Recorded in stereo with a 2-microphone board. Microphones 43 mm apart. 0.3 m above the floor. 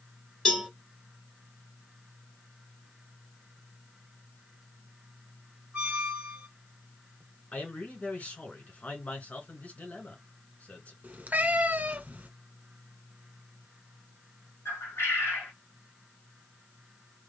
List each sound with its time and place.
0.5 s a cowbell: 5° left (ahead or behind), 1.8 m
5.7 s a squeak: 40° right (ahead or behind), 0.9 m
7.5 s a man speaking: 35° left (ahead or behind), 3 m
11.0 s a cat meowing: 40° right (ahead or behind), 1.1 m
14.7 s a bird: 85° left, 2.5 m